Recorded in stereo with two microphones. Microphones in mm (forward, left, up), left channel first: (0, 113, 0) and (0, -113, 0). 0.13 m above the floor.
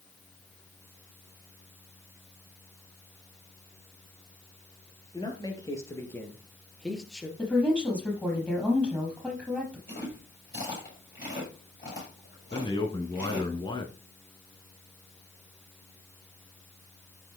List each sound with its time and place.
5.1 s a man speaking: 20° left (ahead or behind), 3 m; by 7.3 s 5° right (ahead or behind), 2.5 m
7.4 s a woman speaking: 5° left (ahead or behind), 4 m
9.9 s chewing: 45° left (ahead or behind), 8 m
12.5 s a man speaking: 20° left (ahead or behind), 1.2 m